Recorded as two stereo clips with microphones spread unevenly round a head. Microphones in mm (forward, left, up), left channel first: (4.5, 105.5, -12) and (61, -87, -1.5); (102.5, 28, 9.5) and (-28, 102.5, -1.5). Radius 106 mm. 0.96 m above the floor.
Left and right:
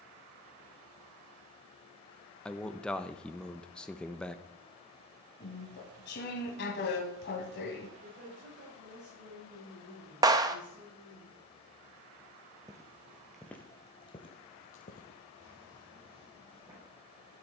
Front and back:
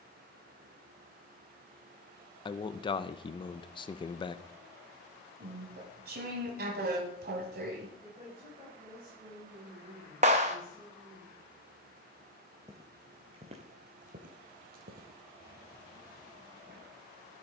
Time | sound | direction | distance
2.5 | a man speaking | 25° left | 0.6 m
5.4 | chewing | 145° left | 1.4 m
8.0 | a woman speaking | 130° right | 4 m
10.2 | a clap | 150° right | 0.5 m
12.7 | footsteps | 135° right | 1.2 m
15.4 | footsteps | 135° right | 5 m